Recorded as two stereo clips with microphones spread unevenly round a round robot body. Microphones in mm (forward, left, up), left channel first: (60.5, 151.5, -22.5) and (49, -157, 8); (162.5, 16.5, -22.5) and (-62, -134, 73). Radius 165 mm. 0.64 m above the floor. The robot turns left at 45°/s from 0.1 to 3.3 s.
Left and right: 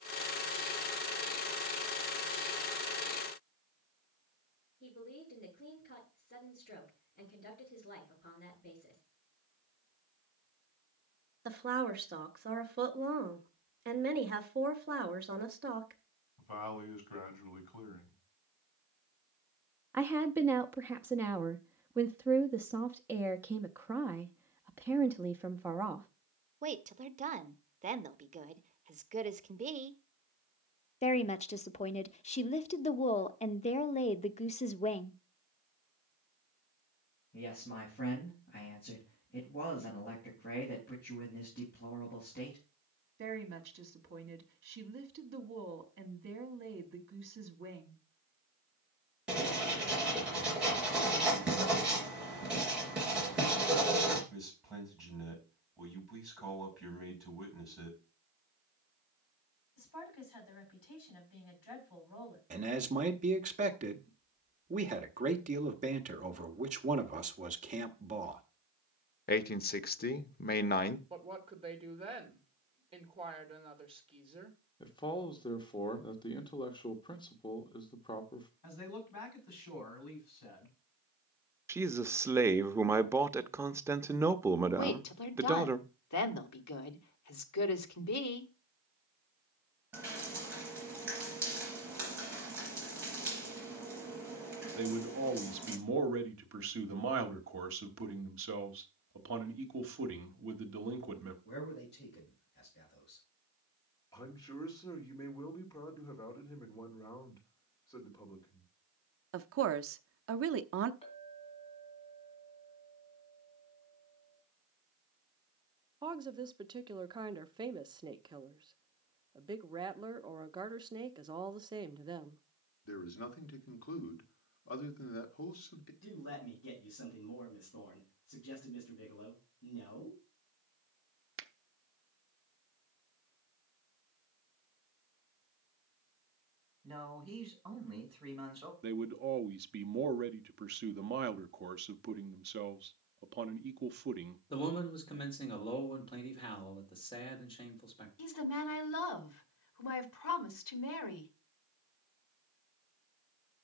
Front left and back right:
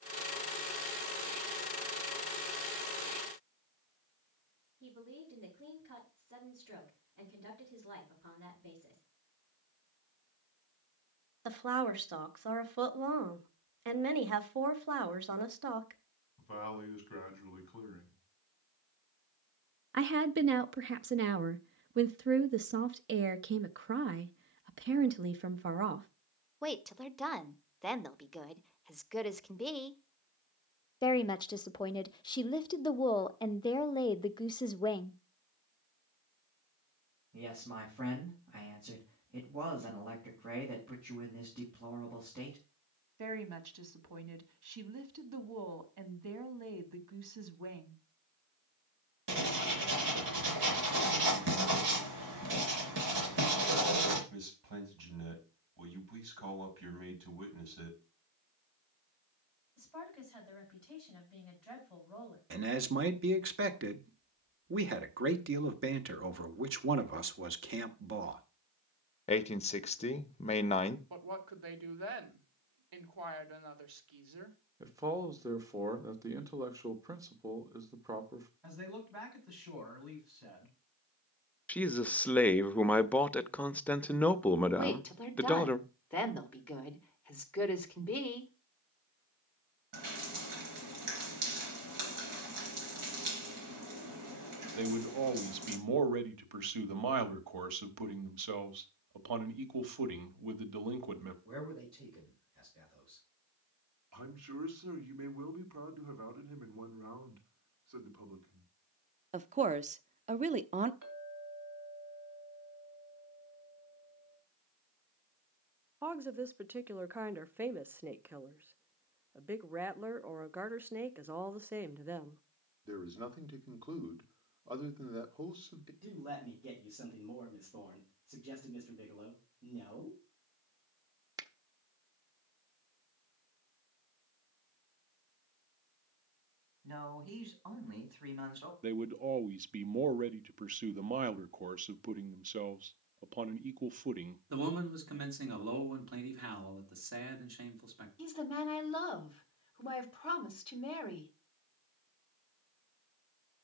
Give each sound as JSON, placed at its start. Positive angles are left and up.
{"t": 4.8, "sound": "a woman speaking", "azimuth_deg": 150, "distance_m": 6.0}
{"t": 11.4, "sound": "a woman speaking", "azimuth_deg": -150, "distance_m": 1.1}
{"t": 16.4, "sound": "a man speaking", "azimuth_deg": 100, "distance_m": 3.5}
{"t": 19.9, "sound": "a woman speaking", "azimuth_deg": 180, "distance_m": 0.5}
{"t": 26.6, "sound": "a woman speaking", "azimuth_deg": -30, "distance_m": 0.7}
{"t": 31.0, "sound": "a woman speaking", "azimuth_deg": 45, "distance_m": 0.6}
{"t": 37.3, "sound": "a man speaking", "azimuth_deg": 150, "distance_m": 3.0}
{"t": 43.2, "sound": "a woman speaking", "azimuth_deg": -145, "distance_m": 1.7}
{"t": 49.3, "sound": "writing", "azimuth_deg": 180, "distance_m": 3.5}
{"t": 54.3, "sound": "a man speaking", "azimuth_deg": 180, "distance_m": 5.5}
{"t": 59.8, "sound": "a woman speaking", "azimuth_deg": 120, "distance_m": 5.0}
{"t": 62.5, "sound": "a man speaking", "azimuth_deg": -135, "distance_m": 1.0}
{"t": 69.3, "sound": "a man speaking", "azimuth_deg": 50, "distance_m": 0.7}
{"t": 71.1, "sound": "a woman speaking", "azimuth_deg": -170, "distance_m": 1.6}
{"t": 74.8, "sound": "a man speaking", "azimuth_deg": 100, "distance_m": 1.0}
{"t": 78.6, "sound": "a man speaking", "azimuth_deg": 120, "distance_m": 5.5}
{"t": 81.7, "sound": "a man speaking", "azimuth_deg": -10, "distance_m": 0.6}
{"t": 84.8, "sound": "a woman speaking", "azimuth_deg": 105, "distance_m": 1.4}
{"t": 89.9, "sound": "dripping", "azimuth_deg": -175, "distance_m": 4.0}
{"t": 94.8, "sound": "a man speaking", "azimuth_deg": -140, "distance_m": 1.3}
{"t": 101.5, "sound": "a man speaking", "azimuth_deg": 145, "distance_m": 4.0}
{"t": 104.1, "sound": "a man speaking", "azimuth_deg": 165, "distance_m": 2.0}
{"t": 109.3, "sound": "a woman speaking", "azimuth_deg": -65, "distance_m": 0.6}
{"t": 111.0, "sound": "a clink", "azimuth_deg": 160, "distance_m": 2.5}
{"t": 116.0, "sound": "a woman speaking", "azimuth_deg": -20, "distance_m": 0.5}
{"t": 122.8, "sound": "a man speaking", "azimuth_deg": 130, "distance_m": 1.4}
{"t": 126.0, "sound": "a man speaking", "azimuth_deg": 135, "distance_m": 3.5}
{"t": 131.4, "sound": "a finger snap", "azimuth_deg": -55, "distance_m": 0.7}
{"t": 136.8, "sound": "a man speaking", "azimuth_deg": -170, "distance_m": 3.0}
{"t": 138.8, "sound": "a man speaking", "azimuth_deg": -70, "distance_m": 0.5}
{"t": 144.5, "sound": "a man speaking", "azimuth_deg": 160, "distance_m": 2.0}
{"t": 148.2, "sound": "a woman speaking", "azimuth_deg": 95, "distance_m": 1.7}